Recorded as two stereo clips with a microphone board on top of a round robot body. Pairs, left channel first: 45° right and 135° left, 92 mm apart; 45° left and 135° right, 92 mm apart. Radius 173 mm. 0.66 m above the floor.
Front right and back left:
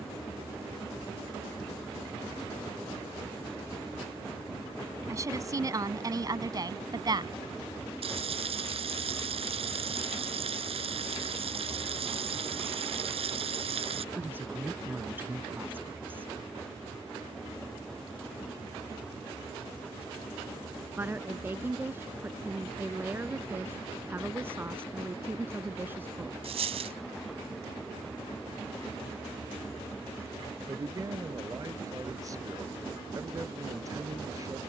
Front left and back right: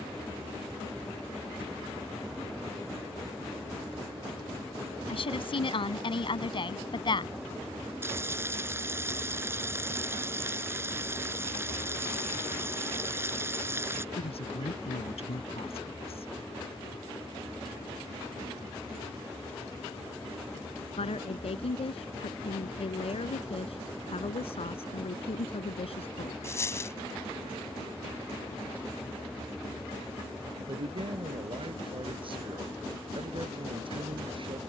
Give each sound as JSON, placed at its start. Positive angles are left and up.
{"t": 5.1, "sound": "a woman speaking", "azimuth_deg": 75}
{"t": 8.0, "sound": "frying", "azimuth_deg": 160}
{"t": 14.2, "sound": "a woman speaking", "azimuth_deg": 65}
{"t": 21.0, "sound": "a woman speaking", "azimuth_deg": 65}
{"t": 26.4, "sound": "a dropped coin", "azimuth_deg": 110}
{"t": 30.7, "sound": "a man speaking", "azimuth_deg": -170}